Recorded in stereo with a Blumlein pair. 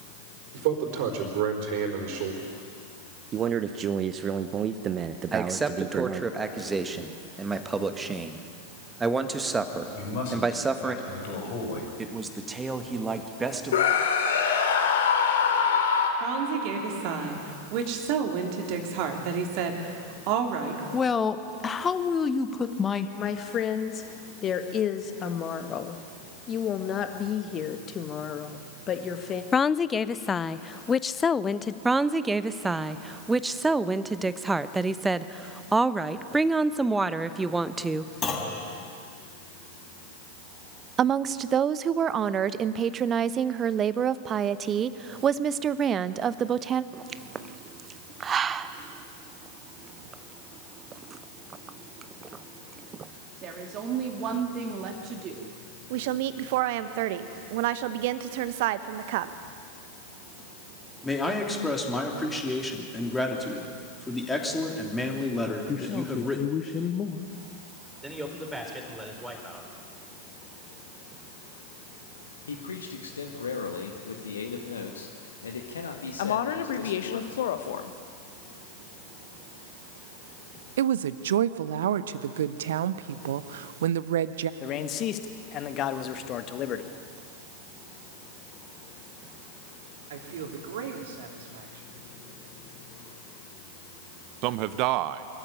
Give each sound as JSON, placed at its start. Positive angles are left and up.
{"t": 0.5, "sound": "a man speaking", "azimuth_deg": -50, "distance_m": 4.5}
{"t": 3.3, "sound": "a man speaking", "azimuth_deg": -25, "distance_m": 0.9}
{"t": 5.3, "sound": "a man speaking", "azimuth_deg": -15, "distance_m": 1.7}
{"t": 9.9, "sound": "a man speaking", "azimuth_deg": 50, "distance_m": 6.0}
{"t": 12.0, "sound": "a man speaking", "azimuth_deg": -15, "distance_m": 2.0}
{"t": 13.7, "sound": "a scream", "azimuth_deg": 60, "distance_m": 3.5}
{"t": 16.2, "sound": "a woman speaking", "azimuth_deg": -45, "distance_m": 3.0}
{"t": 20.9, "sound": "a woman speaking", "azimuth_deg": 20, "distance_m": 1.2}
{"t": 23.2, "sound": "a woman speaking", "azimuth_deg": 30, "distance_m": 1.8}
{"t": 29.5, "sound": "a woman speaking", "azimuth_deg": 20, "distance_m": 0.7}
{"t": 31.9, "sound": "a woman speaking", "azimuth_deg": -10, "distance_m": 0.9}
{"t": 38.2, "sound": "a clunk", "azimuth_deg": 25, "distance_m": 5.0}
{"t": 41.0, "sound": "a woman speaking", "azimuth_deg": -25, "distance_m": 0.8}
{"t": 46.9, "sound": "a pop", "azimuth_deg": -20, "distance_m": 0.6}
{"t": 53.4, "sound": "a woman speaking", "azimuth_deg": -30, "distance_m": 2.0}
{"t": 55.9, "sound": "a woman speaking", "azimuth_deg": -50, "distance_m": 1.1}
{"t": 61.0, "sound": "a man speaking", "azimuth_deg": 10, "distance_m": 3.0}
{"t": 65.5, "sound": "a man speaking", "azimuth_deg": 25, "distance_m": 1.2}
{"t": 68.0, "sound": "a man speaking", "azimuth_deg": 0, "distance_m": 4.5}
{"t": 72.5, "sound": "a man speaking", "azimuth_deg": 70, "distance_m": 2.0}
{"t": 76.2, "sound": "a woman speaking", "azimuth_deg": 55, "distance_m": 1.5}
{"t": 80.8, "sound": "a woman speaking", "azimuth_deg": -60, "distance_m": 0.9}
{"t": 84.6, "sound": "a man speaking", "azimuth_deg": 35, "distance_m": 1.5}
{"t": 90.1, "sound": "a man speaking", "azimuth_deg": -60, "distance_m": 3.5}
{"t": 94.4, "sound": "a man speaking", "azimuth_deg": -40, "distance_m": 0.9}